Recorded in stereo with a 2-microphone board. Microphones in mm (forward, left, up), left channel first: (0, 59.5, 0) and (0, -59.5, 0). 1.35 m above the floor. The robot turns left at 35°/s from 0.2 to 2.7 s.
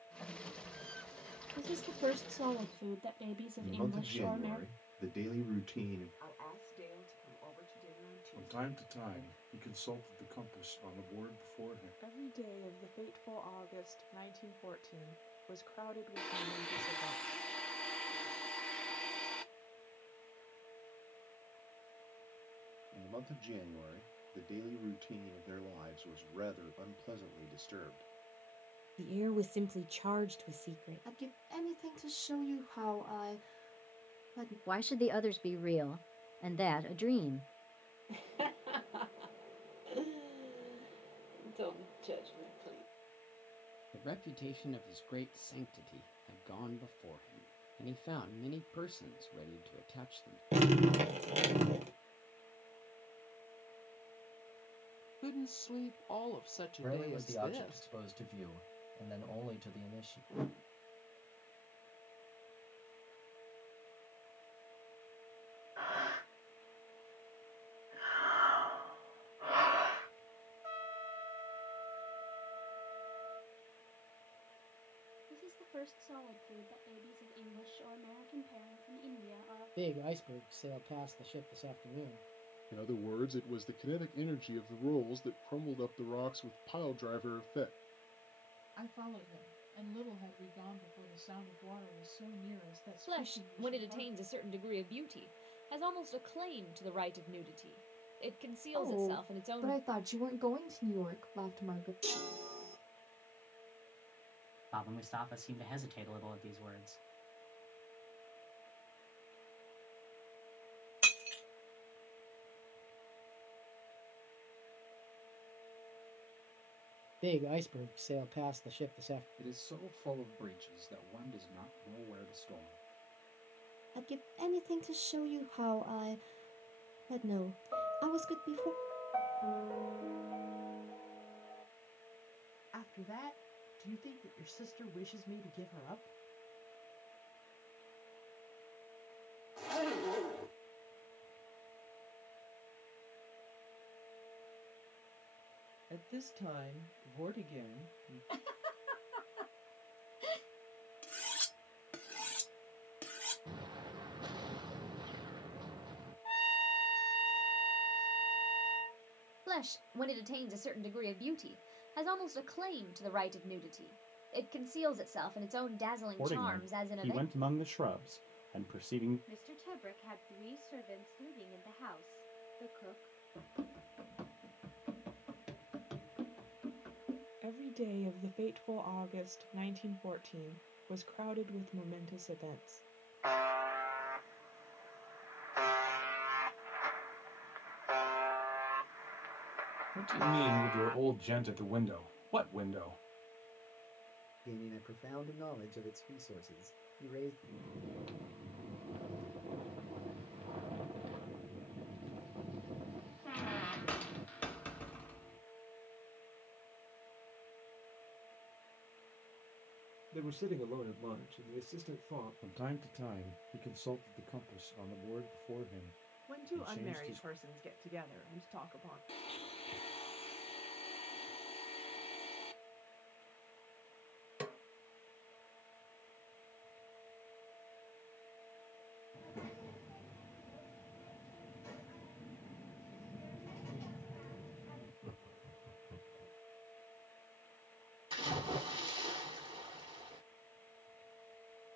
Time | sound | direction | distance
1.6 | a woman speaking | 90° right | 1.0 m
3.6 | a man speaking | 5° right (ahead or behind) | 1.6 m
6.2 | a woman speaking | 15° left (ahead or behind) | 2.5 m
8.3 | a man speaking | 25° right (ahead or behind) | 1.8 m
12.0 | a woman speaking | 35° left (ahead or behind) | 0.6 m
16.2 | a blender | 10° left (ahead or behind) | 0.9 m
22.9 | a man speaking | 40° right (ahead or behind) | 1.0 m
29.0 | a woman speaking | 60° right (ahead or behind) | 0.6 m
31.1 | a woman speaking | centre (ahead or behind) | 2.0 m
34.7 | a woman speaking | 10° left (ahead or behind) | 0.5 m
38.1 | laughter | 55° right (ahead or behind) | 1.3 m
43.9 | a man speaking | 45° left (ahead or behind) | 0.5 m
50.5 | dripping | 70° right (ahead or behind) | 1.1 m
55.2 | a woman speaking | 50° left (ahead or behind) | 0.7 m
56.8 | a man speaking | 5° left (ahead or behind) | 2.5 m
60.3 | a whoosh | centre (ahead or behind) | 0.6 m
65.8 | breathing | 30° right (ahead or behind) | 1.9 m
70.6 | a trumpet | 25° right (ahead or behind) | 1.0 m
75.3 | a woman speaking | 40° right (ahead or behind) | 1.2 m
79.8 | a man speaking | 50° right (ahead or behind) | 0.8 m
82.7 | a man speaking | 40° left (ahead or behind) | 0.6 m
88.8 | a woman speaking | 40° right (ahead or behind) | 1.9 m
93.1 | a woman speaking | 60° right (ahead or behind) | 0.7 m
98.7 | a woman speaking | 30° right (ahead or behind) | 1.2 m
102.0 | a chime | 55° right (ahead or behind) | 1.2 m
104.7 | a man speaking | 5° right (ahead or behind) | 2.5 m
111.0 | breaking glass | 15° right (ahead or behind) | 2 m
117.2 | a man speaking | 65° right (ahead or behind) | 0.7 m
119.4 | a man speaking | 40° right (ahead or behind) | 1.1 m
124.0 | a woman speaking | 65° right (ahead or behind) | 0.7 m
127.7 | a piano | 30° right (ahead or behind) | 2.5 m
132.7 | a woman speaking | 25° left (ahead or behind) | 1.4 m
139.6 | a zipper | 5° right (ahead or behind) | 2 m
145.9 | a woman speaking | 75° right (ahead or behind) | 1.2 m
148.3 | a giggle | 45° left (ahead or behind) | 1.1 m
151.0 | cutlery clinking | 15° left (ahead or behind) | 0.9 m
153.4 | an explosion | 40° right (ahead or behind) | 0.6 m
156.2 | a trumpet | 55° left (ahead or behind) | 0.7 m
159.5 | a woman speaking | 30° right (ahead or behind) | 1.0 m
166.2 | a man speaking | 55° right (ahead or behind) | 0.6 m
169.3 | a woman speaking | 10° left (ahead or behind) | 2 m
173.3 | running footsteps | 30° right (ahead or behind) | 1.4 m
177.4 | a woman speaking | 75° right (ahead or behind) | 0.7 m
183.2 | a buzzer | 25° right (ahead or behind) | 0.9 m
189.9 | a man speaking | 55° right (ahead or behind) | 1.4 m
194.4 | a man speaking | 25° left (ahead or behind) | 1.2 m
197.4 | snoring | 55° right (ahead or behind) | 1.0 m
203.2 | a squeak | 15° left (ahead or behind) | 1.0 m
210.1 | a man speaking | 65° right (ahead or behind) | 1.1 m
212.4 | a man speaking | 20° right (ahead or behind) | 0.7 m
216.3 | a woman speaking | 15° right (ahead or behind) | 1.0 m
219.1 | a blender | 55° left (ahead or behind) | 0.5 m
224.4 | a snare drum | 15° right (ahead or behind) | 0.7 m
229.1 | a child speaking | 20° left (ahead or behind) | 1.6 m
235.0 | laughter | 25° right (ahead or behind) | 2.5 m
238.1 | a splash | 45° right (ahead or behind) | 1.6 m